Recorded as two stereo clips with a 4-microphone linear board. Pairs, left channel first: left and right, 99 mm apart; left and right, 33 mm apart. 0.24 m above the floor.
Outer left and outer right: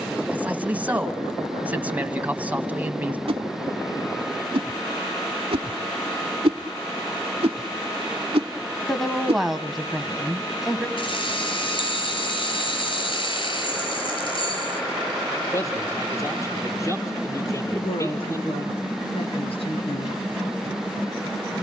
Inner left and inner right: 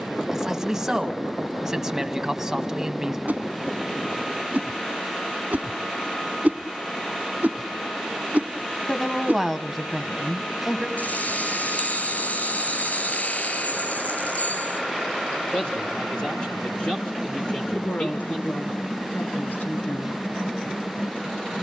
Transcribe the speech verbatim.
Precisely so, said Smerdyakov softly and reasonably. But there were wilders of rain, and great... Suddenly, Partisan had jumped and he jumped eight hundred feet.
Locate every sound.
0.3 s a man speaking: 15° right (ahead or behind), 1.8 m
3.3 s a whoosh: 60° right (ahead or behind), 0.7 m
8.9 s a woman speaking: centre (ahead or behind), 1.7 m
11.0 s keys jangling: 55° left (ahead or behind), 3 m
15.5 s a man speaking: 35° left (ahead or behind), 4 m
17.7 s a woman speaking: 65° left (ahead or behind), 3 m